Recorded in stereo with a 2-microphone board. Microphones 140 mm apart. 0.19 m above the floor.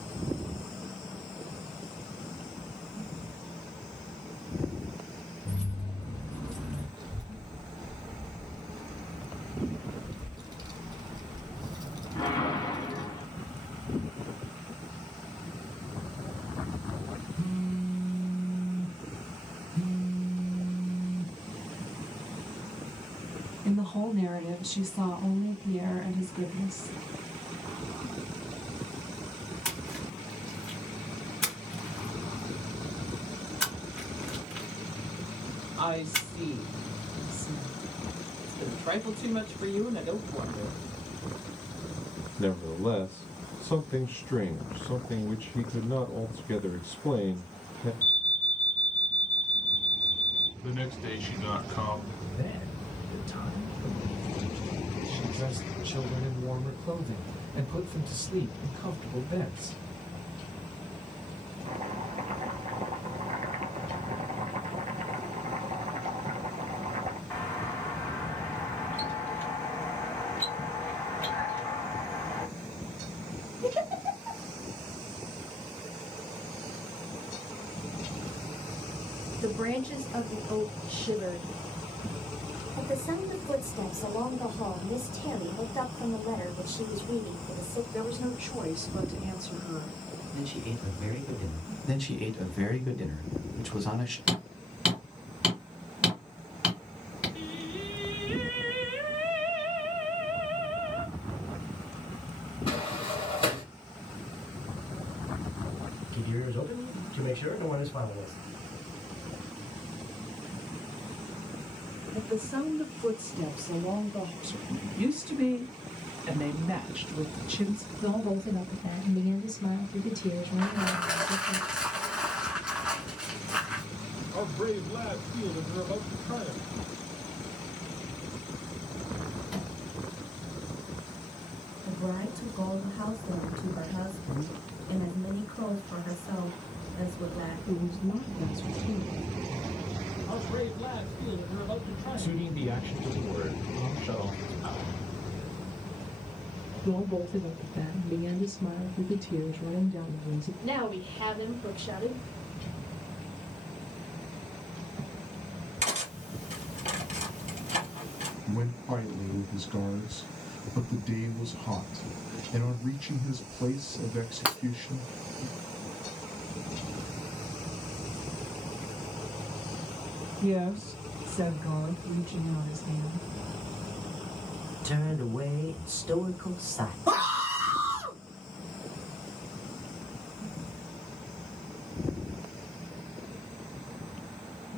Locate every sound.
5.5 s keys jangling: 55° left (ahead or behind), 1.5 m; by 6.9 s 10° right (ahead or behind), 1.4 m
7.0 s a child speaking: 30° right (ahead or behind), 1.0 m
12.2 s a whoosh: 30° left (ahead or behind), 0.7 m
17.4 s a phone buzzing: 5° left (ahead or behind), 1.7 m
23.6 s a woman speaking: centre (ahead or behind), 1.0 m
29.6 s a splash: 5° left (ahead or behind), 2 m
35.8 s a woman speaking: 45° right (ahead or behind), 1.4 m
42.4 s a man speaking: 15° left (ahead or behind), 1.1 m
48.0 s an alarm: 20° left (ahead or behind), 1.9 m
50.6 s a man speaking: 5° left (ahead or behind), 1.0 m
52.3 s a man speaking: 15° left (ahead or behind), 1.2 m
55.2 s a man speaking: 35° right (ahead or behind), 1.7 m
61.6 s chopping: 60° right (ahead or behind), 0.6 m
67.3 s a doorbell: 15° left (ahead or behind), 1.4 m
73.6 s a giggle: 10° right (ahead or behind), 1.2 m
79.4 s a woman speaking: 10° left (ahead or behind), 1.5 m
82.8 s a woman speaking: 20° left (ahead or behind), 1.3 m
87.9 s a woman speaking: 5° right (ahead or behind), 1.9 m
90.3 s a man speaking: 5° right (ahead or behind), 2 m
91.9 s a man speaking: centre (ahead or behind), 1.1 m
94.3 s hammering: 5° right (ahead or behind), 2.0 m
97.3 s singing: 10° left (ahead or behind), 2.0 m
102.7 s a sliding door: 40° left (ahead or behind), 1.6 m
106.1 s a man speaking: 35° left (ahead or behind), 2 m
112.1 s a woman speaking: 15° right (ahead or behind), 1.7 m
114.4 s a woman speaking: 10° right (ahead or behind), 1.4 m
118.0 s a woman speaking: 30° left (ahead or behind), 1.7 m
120.6 s crushing: 5° right (ahead or behind), 0.7 m
124.3 s a man speaking: 15° left (ahead or behind), 1.8 m
129.5 s a microwave: 5° right (ahead or behind), 1.3 m
131.8 s a woman speaking: 20° left (ahead or behind), 1.7 m
137.7 s a woman speaking: 25° left (ahead or behind), 1.3 m
140.3 s a man speaking: 30° left (ahead or behind), 1.3 m
142.2 s a man speaking: 15° left (ahead or behind), 1.2 m
146.8 s a woman speaking: 15° left (ahead or behind), 1.2 m
150.6 s a woman speaking: 35° right (ahead or behind), 1.7 m
155.8 s cutlery clinking: 60° right (ahead or behind), 1.2 m
158.5 s a man speaking: 5° right (ahead or behind), 1.4 m
164.4 s breaking glass: 10° right (ahead or behind), 1.1 m
170.4 s a woman speaking: 20° right (ahead or behind), 1.1 m
174.8 s a woman speaking: 15° right (ahead or behind), 1.8 m
177.1 s a scream: 15° right (ahead or behind), 1.1 m